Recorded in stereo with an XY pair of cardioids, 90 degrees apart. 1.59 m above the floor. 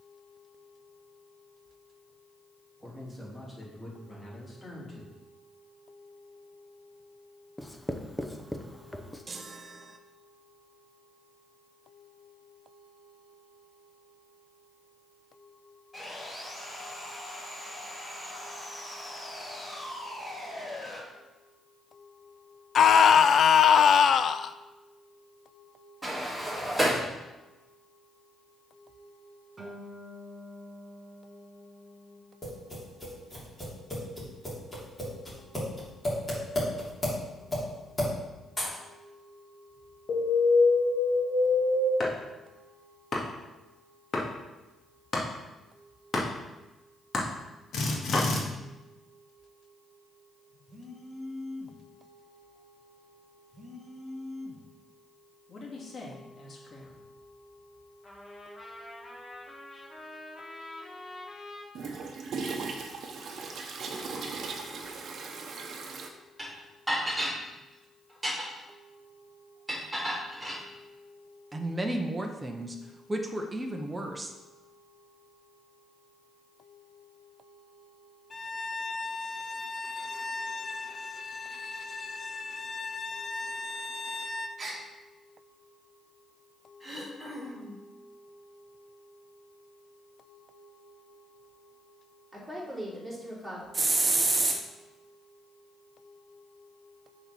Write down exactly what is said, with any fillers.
Or insomuch that it would run out of the stern tube. What did he say? Asked Graham. And many more things, which were even worse. I quite believe that Mister McCloud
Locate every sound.
2.8 s a man speaking: straight ahead, 3 m; by 5.2 s 30° left, 3.5 m
7.6 s writing: 5° left, 0.8 m
9.3 s a chime: 40° right, 0.7 m
15.9 s sawing: 10° left, 4 m
22.8 s a scream: 55° left, 0.5 m
26.0 s a sliding door: 15° right, 1.9 m
29.6 s a guitar: 35° right, 3 m
32.4 s tapping: 15° left, 3.5 m
38.6 s a pop: 20° left, 4 m
40.1 s an alarm: 50° left, 2.5 m
42.0 s chopping: 40° left, 1.9 m
47.7 s a drill: 65° left, 1.7 m
50.7 s a phone buzzing: 10° right, 3 m
55.5 s a man speaking: 40° left, 2.5 m
58.0 s a trumpet: 35° left, 2.0 m
61.8 s a toilet flushing: 65° right, 0.9 m
66.4 s dishes clattering: 15° right, 3.5 m
71.5 s a woman speaking: 20° right, 0.9 m
78.3 s a violin: 35° left, 0.6 m
84.6 s a gasp: 40° right, 1.6 m
86.8 s throat clearing: 5° left, 3.5 m
92.3 s a woman speaking: 15° right, 3.5 m
93.7 s a hiss: 35° right, 1.3 m